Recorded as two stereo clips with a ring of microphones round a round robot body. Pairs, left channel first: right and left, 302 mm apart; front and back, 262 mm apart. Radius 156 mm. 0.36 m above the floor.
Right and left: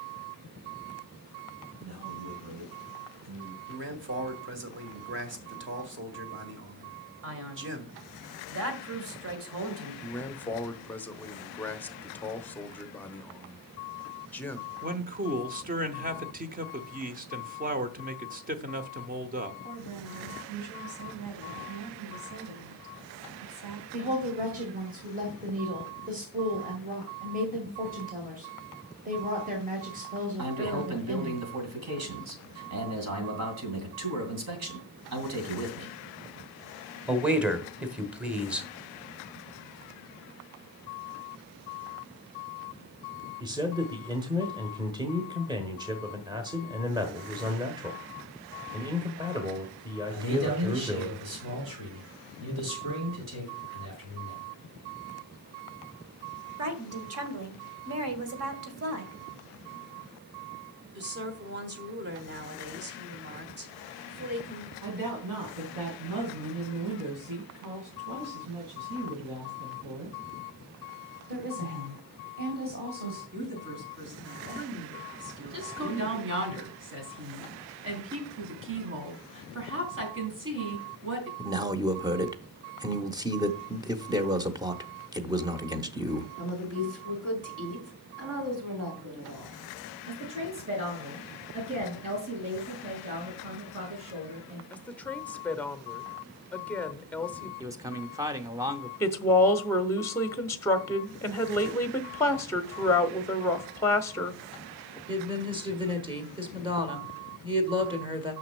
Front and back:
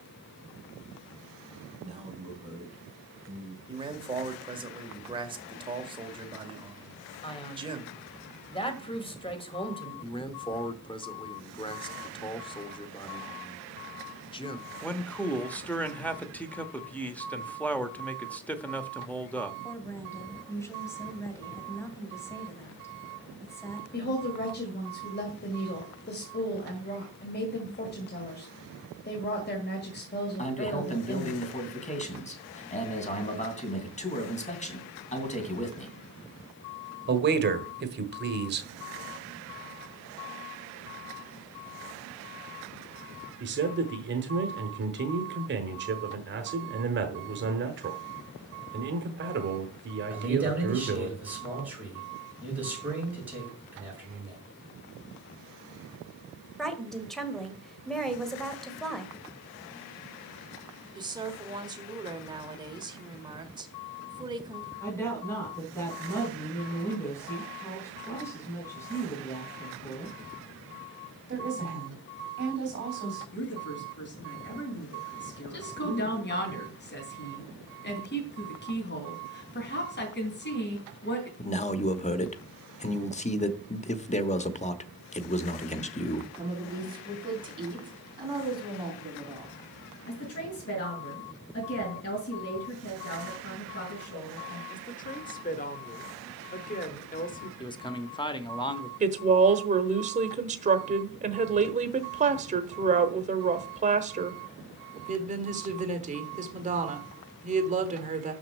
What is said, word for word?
Now you arose, and he ran forward presently and grasped the tall soldier by the arm. Aye, Aunt. Jim. That proof strikes home to me. He ran forward presently and grasped the tall soldier by the arm. Jim. When cool, stir in half a teacup of yeast and flour to make it stiff enough to mold up. Poor Brenda, usually so ready, had nothing to say to it. Sad. Behold the wretched ones who left the needle, the spool, and rock, and made them fortune tellers. They wrought their magic spells. I'm to help in building the fortifications, and as I am about to make a tour of inspection, I will take you with me. A waiter, if you please. He said that the intimate and continued companionship of an acid and a metal was unnatural, and incompatible with the idea of in the shade of a small tree near the spring to take an afternoon nap. Frightened and trembling, Mary was about to fly. To serve one's ruler nowadays, he remarked. Fully I doubt not that that muslin in the window seat cost twice as much as he would be asking for it. There is a hand. And is also, you're the first person I've ever knew with this skill. Just go down yonder, says he, and peep through the keyhole. Perhaps I can see what... Now you have heard it, and you will see that if there was a plot, it was not against you. Some of the beasts were good to eat, and others were not good at all. As the train sped onward, again Elsie laid her head down upon her father's shoulder, and as the train sped onward, again, Elsie was coming fighting along with... Its walls were loosely constructed and had lately been plastered throughout with a rough plaster. He had been his divinity, his Madonna. He had loved in her that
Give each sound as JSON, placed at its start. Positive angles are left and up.
{"t": 1.7, "sound": "a man speaking", "azimuth_deg": 125, "distance_m": 3.0}
{"t": 3.7, "sound": "a man speaking", "azimuth_deg": 115, "distance_m": 1.8}
{"t": 7.2, "sound": "a man speaking", "azimuth_deg": 65, "distance_m": 2.0}
{"t": 10.0, "sound": "a man speaking", "azimuth_deg": -15, "distance_m": 0.9}
{"t": 14.8, "sound": "a man speaking", "azimuth_deg": 80, "distance_m": 1.0}
{"t": 19.6, "sound": "a woman speaking", "azimuth_deg": 80, "distance_m": 3.0}
{"t": 23.9, "sound": "a woman speaking", "azimuth_deg": 35, "distance_m": 2.0}
{"t": 30.4, "sound": "a man speaking", "azimuth_deg": 60, "distance_m": 3.0}
{"t": 37.1, "sound": "a man speaking", "azimuth_deg": 175, "distance_m": 1.4}
{"t": 43.4, "sound": "a man speaking", "azimuth_deg": 160, "distance_m": 1.3}
{"t": 50.1, "sound": "a man speaking", "azimuth_deg": 100, "distance_m": 5.5}
{"t": 56.6, "sound": "a woman speaking", "azimuth_deg": 90, "distance_m": 1.9}
{"t": 61.0, "sound": "a woman speaking", "azimuth_deg": 115, "distance_m": 1.7}
{"t": 64.8, "sound": "a woman speaking", "azimuth_deg": 80, "distance_m": 3.5}
{"t": 71.3, "sound": "a woman speaking", "azimuth_deg": 140, "distance_m": 3.5}
{"t": 73.3, "sound": "a woman speaking", "azimuth_deg": 40, "distance_m": 4.0}
{"t": 75.4, "sound": "a woman speaking", "azimuth_deg": 45, "distance_m": 3.5}
{"t": 81.4, "sound": "a man speaking", "azimuth_deg": 25, "distance_m": 0.9}
{"t": 86.4, "sound": "a woman speaking", "azimuth_deg": 110, "distance_m": 4.5}
{"t": 90.1, "sound": "a woman speaking", "azimuth_deg": 40, "distance_m": 4.0}
{"t": 94.7, "sound": "a woman speaking", "azimuth_deg": -10, "distance_m": 0.9}
{"t": 97.6, "sound": "a man speaking", "azimuth_deg": 30, "distance_m": 0.9}
{"t": 99.0, "sound": "a woman speaking", "azimuth_deg": -160, "distance_m": 0.9}
{"t": 105.1, "sound": "a woman speaking", "azimuth_deg": 150, "distance_m": 1.6}